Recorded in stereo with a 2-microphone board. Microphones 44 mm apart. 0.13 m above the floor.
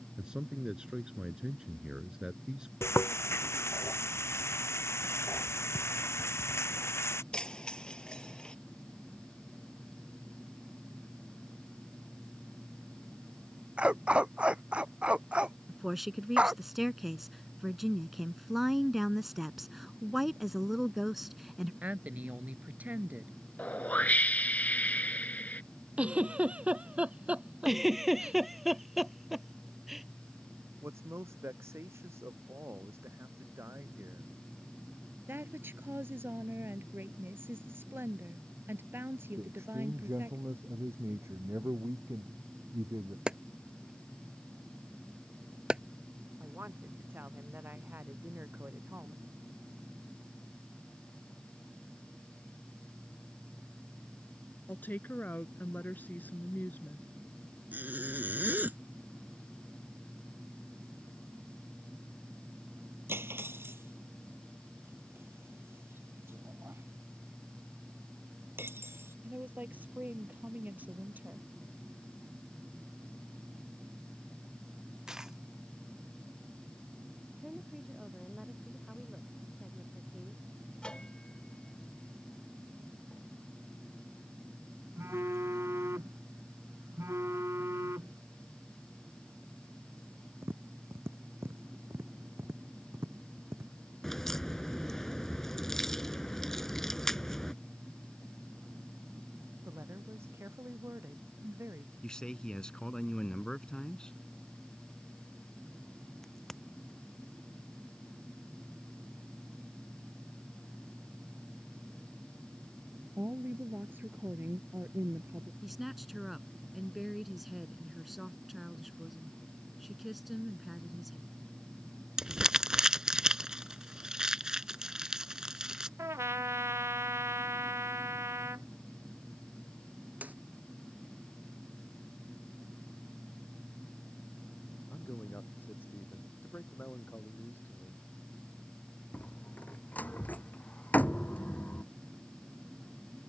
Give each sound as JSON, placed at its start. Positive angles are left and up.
{"t": 0.2, "sound": "a man speaking", "side_deg": -20}
{"t": 2.8, "sound": "frying", "side_deg": 80}
{"t": 7.3, "sound": "keys jangling", "side_deg": 20}
{"t": 13.8, "sound": "a dog barking", "side_deg": -25}
{"t": 15.7, "sound": "a woman speaking", "side_deg": -5}
{"t": 21.8, "sound": "a woman speaking", "side_deg": -35}
{"t": 23.6, "sound": "a whoosh", "side_deg": 35}
{"t": 26.0, "sound": "a giggle", "side_deg": -30}
{"t": 27.6, "sound": "a giggle", "side_deg": -5}
{"t": 30.8, "sound": "a man speaking", "side_deg": -75}
{"t": 35.3, "sound": "a woman speaking", "side_deg": -60}
{"t": 39.4, "sound": "a man speaking", "side_deg": -70}
{"t": 43.3, "sound": "chopping", "side_deg": -20}
{"t": 46.4, "sound": "a woman speaking", "side_deg": -50}
{"t": 54.7, "sound": "a woman speaking", "side_deg": 45}
{"t": 57.7, "sound": "a zipper", "side_deg": -45}
{"t": 63.1, "sound": "cutlery clinking", "side_deg": -65}
{"t": 69.2, "sound": "a woman speaking", "side_deg": -40}
{"t": 75.1, "sound": "a dropped coin", "side_deg": -15}
{"t": 77.4, "sound": "a woman speaking", "side_deg": -5}
{"t": 80.8, "sound": "a bell", "side_deg": 20}
{"t": 85.0, "sound": "a phone buzzing", "side_deg": -70}
{"t": 90.4, "sound": "tapping", "side_deg": -70}
{"t": 94.0, "sound": "a crack", "side_deg": 10}
{"t": 99.7, "sound": "a woman speaking", "side_deg": -75}
{"t": 102.0, "sound": "a man speaking", "side_deg": 20}
{"t": 106.2, "sound": "a crack", "side_deg": 10}
{"t": 113.2, "sound": "a woman speaking", "side_deg": -50}
{"t": 115.6, "sound": "a woman speaking", "side_deg": 0}
{"t": 122.2, "sound": "crumpling", "side_deg": -15}
{"t": 126.0, "sound": "a trumpet", "side_deg": -80}
{"t": 130.2, "sound": "a snare drum", "side_deg": -40}
{"t": 134.9, "sound": "a man speaking", "side_deg": 45}
{"t": 139.1, "sound": "a door slam", "side_deg": 40}